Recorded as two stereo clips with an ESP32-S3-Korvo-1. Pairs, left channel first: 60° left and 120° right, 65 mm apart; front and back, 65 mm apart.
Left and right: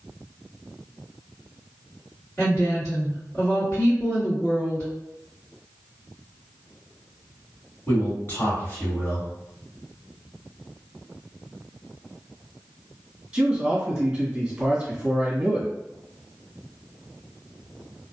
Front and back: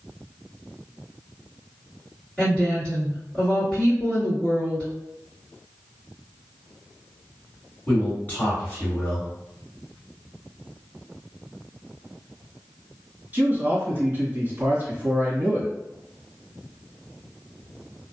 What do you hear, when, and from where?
2.4 s a woman speaking: 85° left, 1.9 m
7.9 s a man speaking: 50° left, 1.8 m
13.3 s a man speaking: 175° left, 1.5 m